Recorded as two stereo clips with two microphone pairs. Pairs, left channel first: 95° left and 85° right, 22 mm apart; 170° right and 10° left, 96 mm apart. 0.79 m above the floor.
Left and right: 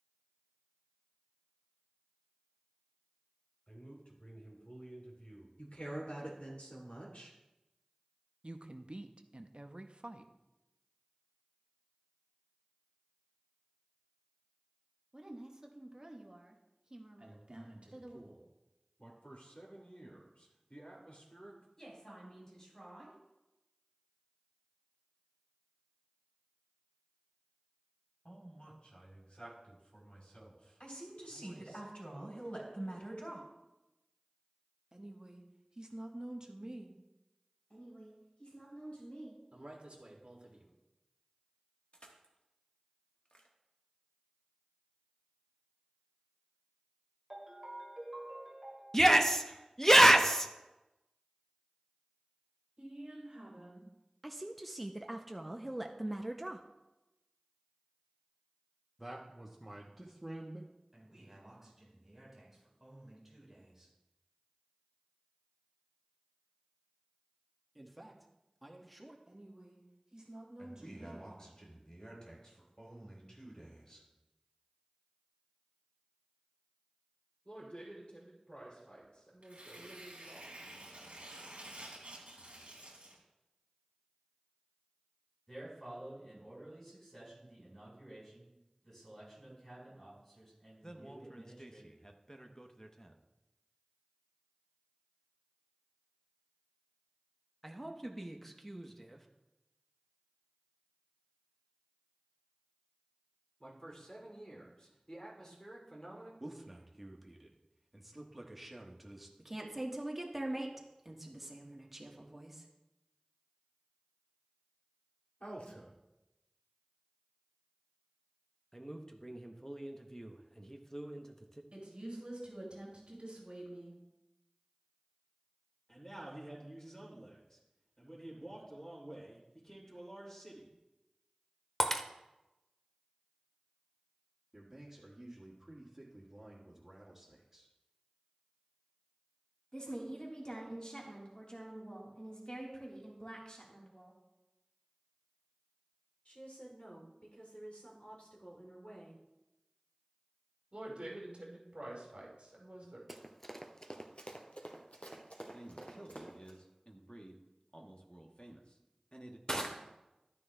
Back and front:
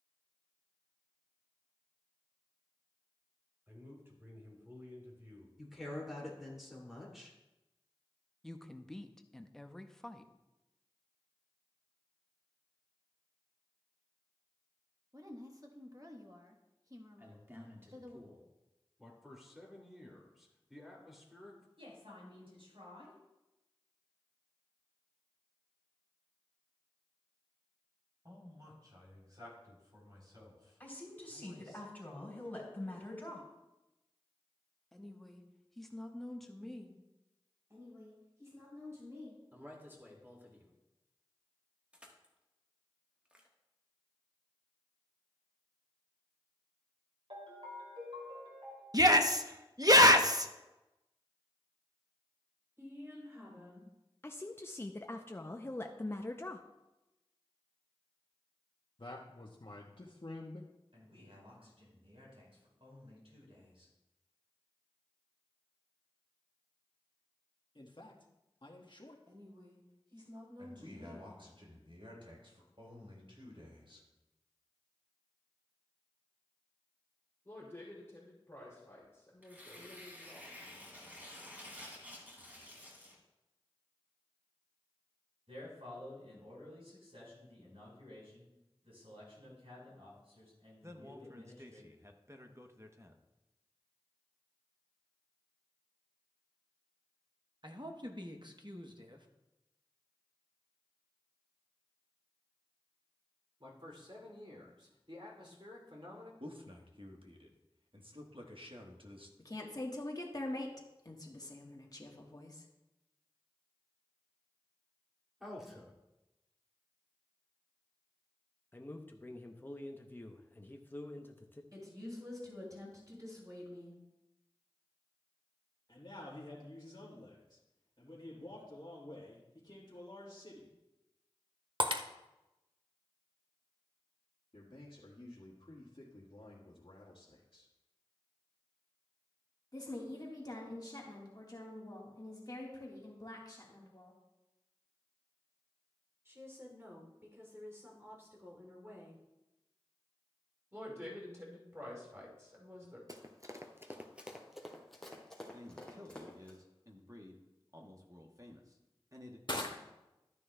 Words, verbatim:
You care about it then so much? You can beat in every fight. What a nice looking girl you are, he I murmured. looked down into The, the the pool. But for seven years, the atmospheric. Yes, I mean to try. How much I exacted for myself. I seem to see that after all he'll let the matter drop. Anyway, he's not known to me. Anyway, he's not known to me. I'm right this way, both of you. Yes! Yes! He in heaven. I seem to see that after all he'll let the matter drop. That was my dithyrambic. And we have oxygen in the air tanks for only two days. In fact, I am short. Anyway, he's not known And to we me. have oxygen in the air tanks for only two days. Lord David attended prize fights and was a little long. There followed in orderly succession the inauguration, the selection of cabinet officers, and Then Walter and Stacy had better go to their tent. I hope to be excused if... But for seven years, the atmospheric phenomenon... Wolfnight, he repeated, and slipped like a shadow to this... We can't say till we get there, mate, answered the sailor in a cheerful voice. Alta. I moved to bring him fully into view, and he flew into the... Th it's useless to attempt to dissuade me. And now he had to use his own legs, and when he had walked a long way, he came to a large city. Their banks are usually pretty thickly lined with rattlesnakes. This may either be done in Shetland or German wool, and is very pretty in black Shetland wool. She has said no, because there is some obstacle in her way. Lord David attended prize fights and was there. And Tilly is, in breed, almost world famous. And it...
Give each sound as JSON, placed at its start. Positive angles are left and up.
{"t": 3.7, "sound": "a man speaking", "azimuth_deg": 70, "distance_m": 3.0}
{"t": 5.6, "sound": "a woman speaking", "azimuth_deg": 95, "distance_m": 2.5}
{"t": 8.4, "sound": "a woman speaking", "azimuth_deg": -85, "distance_m": 0.6}
{"t": 15.1, "sound": "a woman speaking", "azimuth_deg": -35, "distance_m": 1.1}
{"t": 17.2, "sound": "a man speaking", "azimuth_deg": -55, "distance_m": 1.7}
{"t": 19.0, "sound": "a man speaking", "azimuth_deg": 95, "distance_m": 2.5}
{"t": 21.8, "sound": "a woman speaking", "azimuth_deg": 30, "distance_m": 4.5}
{"t": 28.2, "sound": "a man speaking", "azimuth_deg": 55, "distance_m": 4.0}
{"t": 30.8, "sound": "a woman speaking", "azimuth_deg": 115, "distance_m": 3.5}
{"t": 34.9, "sound": "a woman speaking", "azimuth_deg": -85, "distance_m": 1.0}
{"t": 37.7, "sound": "a woman speaking", "azimuth_deg": 65, "distance_m": 5.0}
{"t": 39.5, "sound": "a man speaking", "azimuth_deg": -60, "distance_m": 2.0}
{"t": 41.9, "sound": "crushing", "azimuth_deg": 85, "distance_m": 1.3}
{"t": 47.3, "sound": "a ringtone", "azimuth_deg": -10, "distance_m": 2.5}
{"t": 48.9, "sound": "a shout", "azimuth_deg": 35, "distance_m": 0.8}
{"t": 52.8, "sound": "a woman speaking", "azimuth_deg": -55, "distance_m": 3.5}
{"t": 54.2, "sound": "a woman speaking", "azimuth_deg": 175, "distance_m": 0.5}
{"t": 59.0, "sound": "a man speaking", "azimuth_deg": 180, "distance_m": 0.8}
{"t": 60.9, "sound": "a man speaking", "azimuth_deg": -10, "distance_m": 4.5}
{"t": 67.8, "sound": "a man speaking", "azimuth_deg": 180, "distance_m": 1.2}
{"t": 69.3, "sound": "a woman speaking", "azimuth_deg": -30, "distance_m": 3.5}
{"t": 70.6, "sound": "a man speaking", "azimuth_deg": 35, "distance_m": 4.0}
{"t": 77.5, "sound": "a woman speaking", "azimuth_deg": 120, "distance_m": 2.5}
{"t": 79.4, "sound": "tearing paper", "azimuth_deg": -65, "distance_m": 2.0}
{"t": 85.5, "sound": "a man speaking", "azimuth_deg": 20, "distance_m": 5.0}
{"t": 90.8, "sound": "a man speaking", "azimuth_deg": 50, "distance_m": 0.8}
{"t": 97.6, "sound": "a man speaking", "azimuth_deg": 20, "distance_m": 1.0}
{"t": 103.6, "sound": "a man speaking", "azimuth_deg": 40, "distance_m": 2.5}
{"t": 106.4, "sound": "a man speaking", "azimuth_deg": 0, "distance_m": 1.2}
{"t": 109.4, "sound": "a woman speaking", "azimuth_deg": -165, "distance_m": 1.1}
{"t": 115.4, "sound": "a man speaking", "azimuth_deg": 95, "distance_m": 2.0}
{"t": 118.7, "sound": "a man speaking", "azimuth_deg": 135, "distance_m": 0.7}
{"t": 121.7, "sound": "a woman speaking", "azimuth_deg": -45, "distance_m": 4.5}
{"t": 125.9, "sound": "a man speaking", "azimuth_deg": 145, "distance_m": 3.0}
{"t": 131.8, "sound": "breaking glass", "azimuth_deg": 20, "distance_m": 0.7}
{"t": 134.5, "sound": "a man speaking", "azimuth_deg": -170, "distance_m": 1.5}
{"t": 139.7, "sound": "a woman speaking", "azimuth_deg": 140, "distance_m": 1.6}
{"t": 146.2, "sound": "a woman speaking", "azimuth_deg": 70, "distance_m": 2.5}
{"t": 150.7, "sound": "a woman speaking", "azimuth_deg": -55, "distance_m": 4.5}
{"t": 153.1, "sound": "running footsteps", "azimuth_deg": -15, "distance_m": 1.0}
{"t": 155.5, "sound": "a man speaking", "azimuth_deg": 60, "distance_m": 1.0}
{"t": 159.5, "sound": "crushing", "azimuth_deg": 150, "distance_m": 1.1}